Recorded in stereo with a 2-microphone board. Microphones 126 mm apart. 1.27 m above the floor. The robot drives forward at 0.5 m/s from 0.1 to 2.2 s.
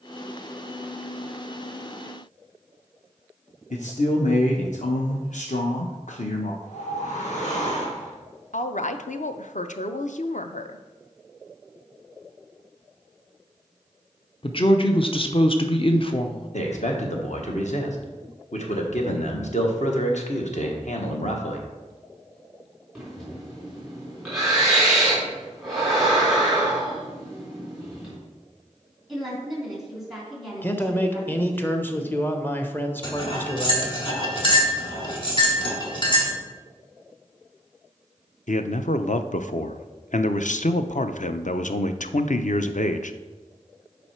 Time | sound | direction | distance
3.7 | a man speaking | 75° left (ahead or behind) | 0.8 m
6.6 | a whoosh | 75° left (ahead or behind) | 1.7 m
8.5 | a woman speaking | 80° left | 0.6 m
14.4 | a woman speaking | 45° left (ahead or behind) | 0.6 m
16.5 | a man speaking | 70° left (ahead or behind) | 1.3 m
22.9 | breathing | 5° right (ahead or behind) | 4 m
29.1 | a woman speaking | centre (ahead or behind) | 3 m
30.6 | a man speaking | 15° left (ahead or behind) | 0.9 m
33.0 | cutlery clinking | 40° left (ahead or behind) | 1.7 m
38.5 | a man speaking | 90° left | 0.5 m